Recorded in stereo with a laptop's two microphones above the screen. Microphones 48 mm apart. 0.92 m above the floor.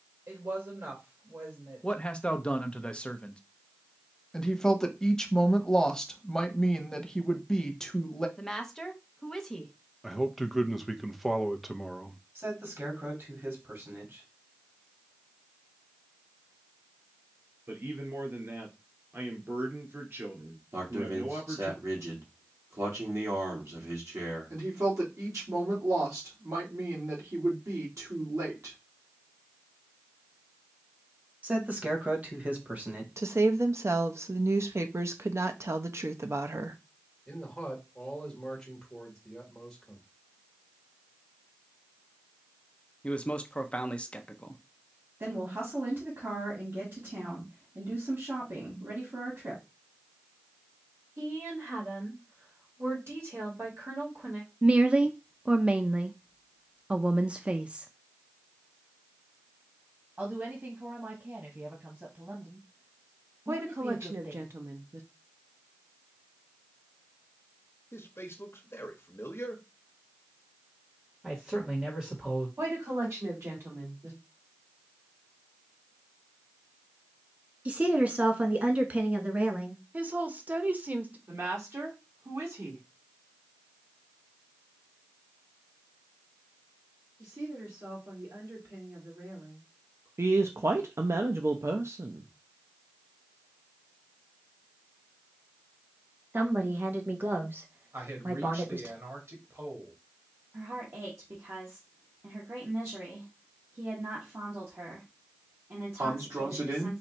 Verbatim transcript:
It was enough, wasn't it? What hast thou done unto thy servant? And he felt that each moment lost might mean that he would be too late. The master? Who is he? I hope to goodness we can follow it tomorrow, said the Scarecrow to his personage. But even more than that, I am burdened for children. Doctor Vince no sat rigid, clutching the arms of his chair. And he felt that each moment lost might mean that he would be too late, said the Scarecrow to his personage. To save themselves, the newspapers could not tell the truth about her. In the hut, all is marching towards the utmost comfort. He was most profoundly skeptical. Then we'll hustle into the car and get to town and do some shopping, ready for our trip. He and Helen were detailed by Colonel Quinnox. Merely or mainly a woman's face. I'll do anything for him I can if he ever comes up to London. Quite a collection of gentlemen. With... His face looks very familiar. I certainly never supposed. Quite a collection of gentlemen. With... She seated herself on the underpinning of the railing. His whole study seems to... The master? Who is he? She seated herself on the underpinning of the railing. He is quite a manageable person. Somebody handed me gloves. I had My reached the was... Antarctic Pole. Her heart ached because, in her great misery, he had not fondled her and intoxicated Hans draws it in.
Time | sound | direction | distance
0.3 | a woman speaking | 75° right (ahead or behind) | 2.5 m
1.8 | a man speaking | 20° left (ahead or behind) | 0.5 m
4.3 | a woman speaking | 10° left (ahead or behind) | 0.9 m
8.4 | a woman speaking | 10° left (ahead or behind) | 0.8 m
10.0 | a man speaking | centre (ahead or behind) | 0.5 m
12.3 | a man speaking | 60° right (ahead or behind) | 2 m
17.7 | a man speaking | 50° right (ahead or behind) | 2.5 m
20.7 | a man speaking | 75° right (ahead or behind) | 2 m
24.5 | a woman speaking | 70° right (ahead or behind) | 2.5 m
31.4 | a man speaking | 30° right (ahead or behind) | 0.9 m
33.2 | a woman speaking | 60° right (ahead or behind) | 0.6 m
37.3 | a man speaking | 10° left (ahead or behind) | 1.6 m
43.0 | a man speaking | 20° left (ahead or behind) | 0.6 m
45.2 | a woman speaking | 55° right (ahead or behind) | 2.5 m
51.2 | a woman speaking | 55° right (ahead or behind) | 1.7 m
54.6 | a woman speaking | 25° right (ahead or behind) | 0.5 m
60.2 | a woman speaking | 35° right (ahead or behind) | 1.3 m
63.5 | a woman speaking | 60° right (ahead or behind) | 0.6 m
67.9 | a man speaking | 55° left (ahead or behind) | 0.9 m
71.2 | a man speaking | 15° right (ahead or behind) | 1.4 m
72.6 | a woman speaking | 75° right (ahead or behind) | 3 m
77.7 | a woman speaking | 30° right (ahead or behind) | 1.5 m
79.9 | a woman speaking | 35° right (ahead or behind) | 0.9 m
81.3 | a woman speaking | 70° right (ahead or behind) | 2.0 m
87.2 | a woman speaking | 80° right | 2.5 m
90.2 | a man speaking | 60° right (ahead or behind) | 0.5 m
96.3 | a woman speaking | 45° right (ahead or behind) | 0.9 m
97.9 | a man speaking | 60° right (ahead or behind) | 2 m
100.5 | a woman speaking | 60° right (ahead or behind) | 1.5 m
106.0 | a man speaking | 75° right (ahead or behind) | 2.5 m